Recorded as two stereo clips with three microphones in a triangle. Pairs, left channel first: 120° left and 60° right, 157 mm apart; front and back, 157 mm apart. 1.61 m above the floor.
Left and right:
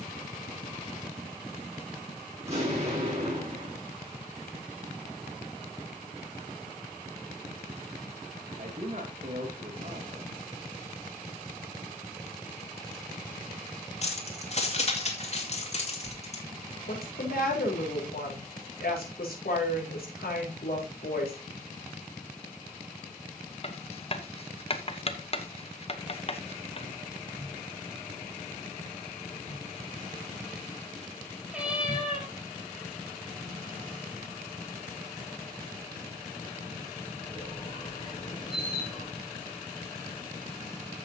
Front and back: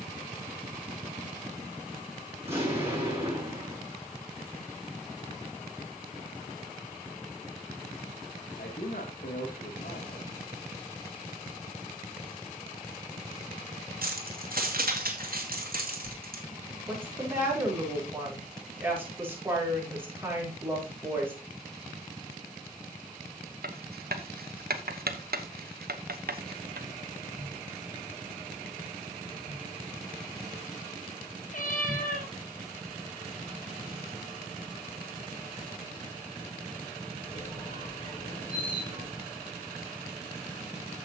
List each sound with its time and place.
2.4 s an explosion: 105° right, 6.5 m
8.6 s a man speaking: 25° right, 2.5 m
14.0 s keys jangling: 165° left, 2 m
16.9 s a woman speaking: 105° left, 5 m
23.6 s writing: 170° left, 1.1 m
27.4 s a thud: 35° left, 4 m
31.5 s a cat meowing: 25° left, 4 m
37.2 s a squeak: 60° left, 4 m